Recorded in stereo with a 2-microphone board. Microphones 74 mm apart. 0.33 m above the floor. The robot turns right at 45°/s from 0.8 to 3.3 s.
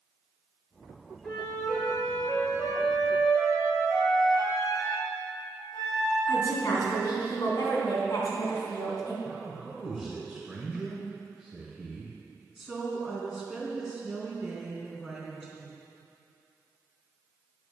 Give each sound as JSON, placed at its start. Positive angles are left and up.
{"t": 1.2, "sound": "a flute", "azimuth_deg": -10, "distance_m": 4.0}
{"t": 6.3, "sound": "a woman speaking", "side_deg": 55, "distance_m": 3.0}
{"t": 9.2, "sound": "a man speaking", "side_deg": -5, "distance_m": 1.6}
{"t": 12.6, "sound": "a woman speaking", "side_deg": -5, "distance_m": 3.0}